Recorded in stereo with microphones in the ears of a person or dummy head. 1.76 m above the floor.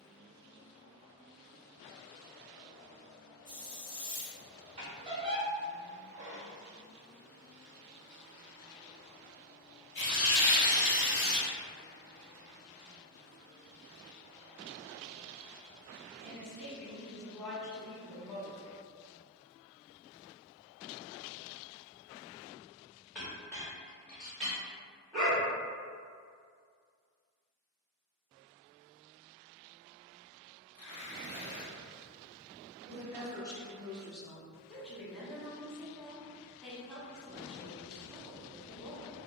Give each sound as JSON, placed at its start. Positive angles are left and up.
{"t": 3.5, "sound": "a hiss", "side_deg": -25, "distance_m": 1.6}
{"t": 4.8, "sound": "a squeak", "side_deg": -30, "distance_m": 1.1}
{"t": 9.9, "sound": "tearing paper", "side_deg": 30, "distance_m": 1.0}
{"t": 16.2, "sound": "a woman speaking", "side_deg": 5, "distance_m": 1.4}
{"t": 23.1, "sound": "a clink", "side_deg": 5, "distance_m": 1.4}
{"t": 25.1, "sound": "a dog barking", "side_deg": -10, "distance_m": 1.2}
{"t": 30.8, "sound": "tearing paper", "side_deg": 70, "distance_m": 1.1}
{"t": 32.9, "sound": "a woman speaking", "side_deg": 0, "distance_m": 1.3}
{"t": 34.7, "sound": "a woman speaking", "side_deg": -5, "distance_m": 0.8}